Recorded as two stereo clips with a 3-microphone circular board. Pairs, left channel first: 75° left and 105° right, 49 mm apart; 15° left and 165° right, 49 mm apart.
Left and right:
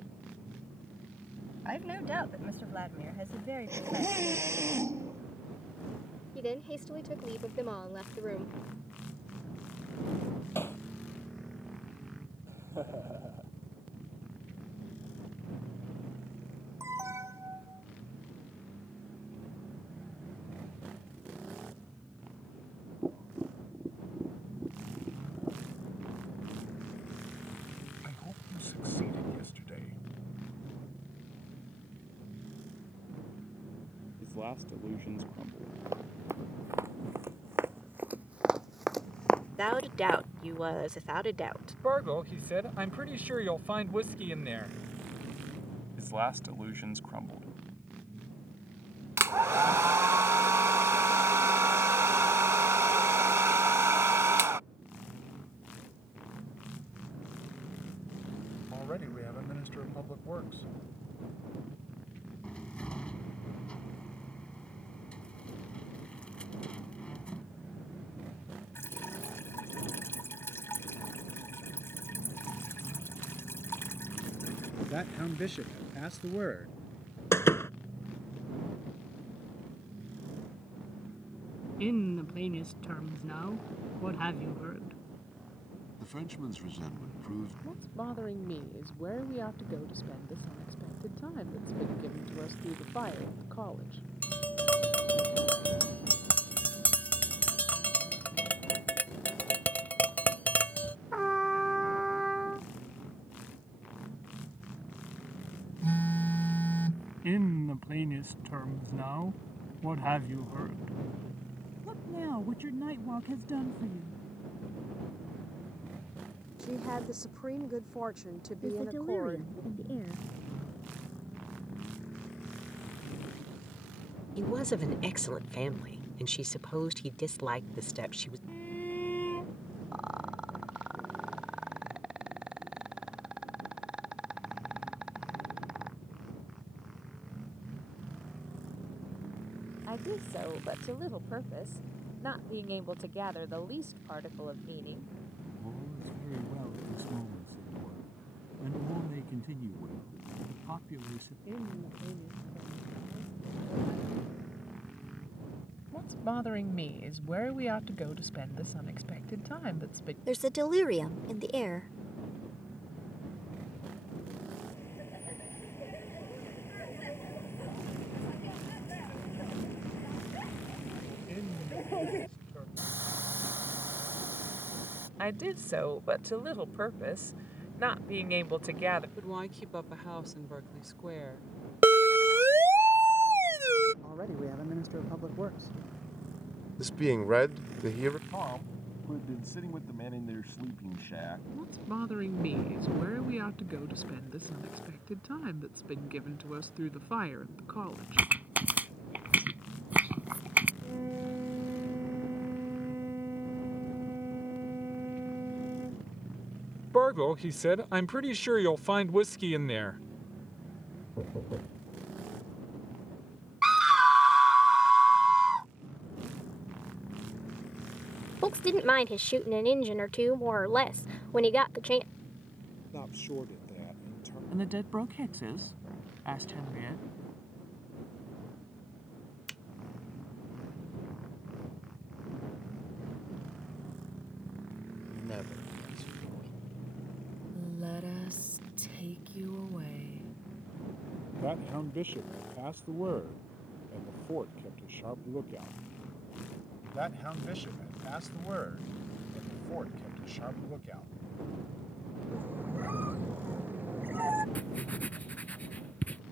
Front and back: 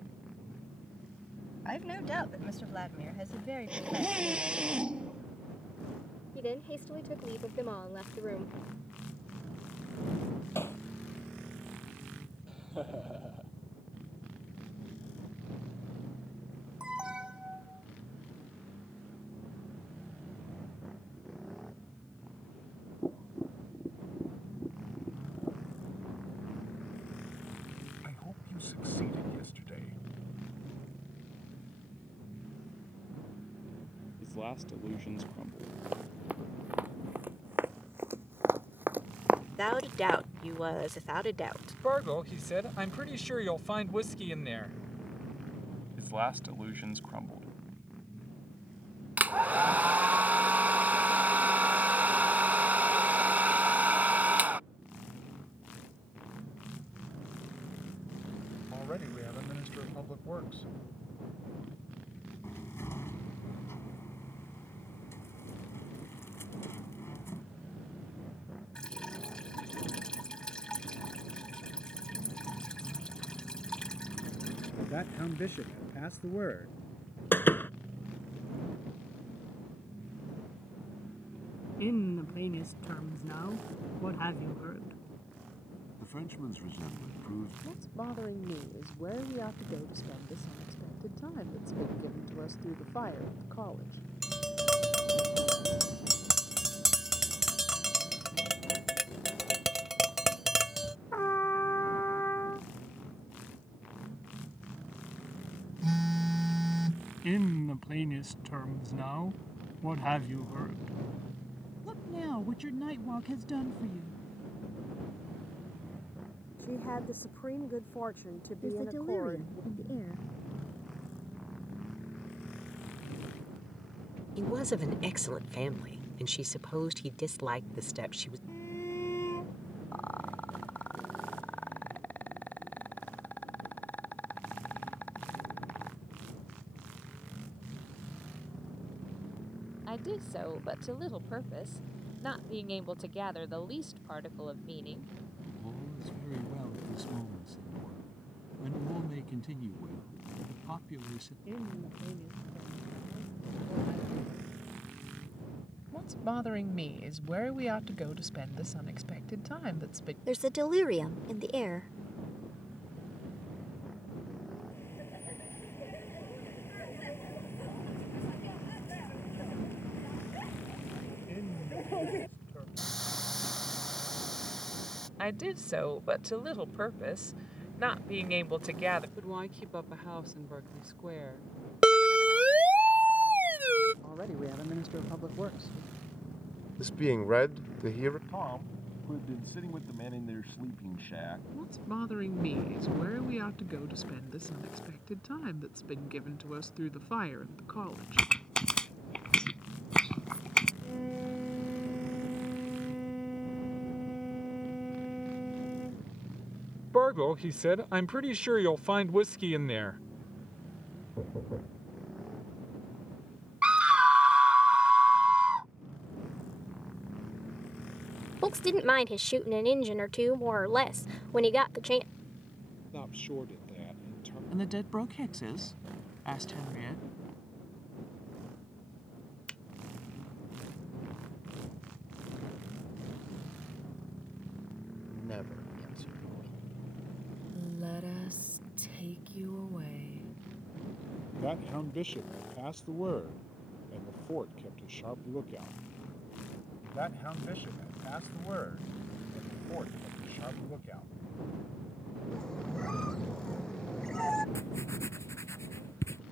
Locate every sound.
1.6 s a woman speaking: 50° right; by 4.7 s 130° right
3.7 s a scream: 95° right
6.3 s a woman speaking: 10° left
10.6 s hammering: 40° left
12.5 s laughter: 90° right
16.8 s an alarm: 95° right
23.0 s tapping: 35° right
28.0 s a man speaking: 50° left
34.2 s a man speaking: 70° right
35.9 s running footsteps: 105° right; by 40.6 s 115° left
39.6 s a woman speaking: 85° right
41.8 s a man speaking: 70° right
46.0 s a man speaking: 120° right
49.2 s a hair dryer: 115° right
58.7 s a man speaking: 65° left
62.4 s a cupboard door: 10° left
68.8 s dripping: 85° left
74.8 s a man speaking: 15° right
77.3 s a door slam: 55° left
81.8 s a woman speaking: 5° left
86.0 s a man speaking: 10° right
87.6 s a woman speaking: 20° left
94.2 s tapping: 115° left
101.1 s a trumpet: 25° right
105.8 s a phone buzzing: 115° left
107.2 s a woman speaking: 70° right
111.8 s a woman speaking: 80° right
116.6 s a woman speaking: 30° right
118.6 s a woman speaking: 30° left
124.4 s a woman speaking: 130° left
128.5 s a shout: 20° left
129.9 s a rattle: 35° right
139.9 s a woman speaking: 85° right
145.6 s a man speaking: 80° right
151.4 s a woman speaking: 110° right
155.9 s a woman speaking: 120° left
160.3 s a woman speaking: 145° left
164.7 s laughter: 45° left
171.3 s a woman speaking: 15° left
172.8 s a hiss: 65° right
175.2 s a woman speaking: 100° right
179.2 s a woman speaking: 175° left
181.8 s a siren: 100° right; by 183.9 s 120° right
184.0 s a man speaking: 95° right
186.8 s a man speaking: 20° right
188.3 s a man speaking: 60° left
191.5 s a woman speaking: 50° right
198.2 s a pop: 55° right
200.8 s a flute: 80° right
206.9 s a man speaking: 160° left
211.2 s knocking: 110° left
213.6 s a scream: 175° right
218.4 s a woman speaking: 90° left
222.9 s a man speaking: 80° left
224.5 s a woman speaking: 65° right
229.5 s a finger snap: 5° right
235.1 s a man speaking: 25° left
237.5 s a woman speaking: 135° right
241.3 s a man speaking: 65° right
246.8 s a man speaking: 15° right
252.3 s a squeak: 60° right
254.6 s writing: 15° left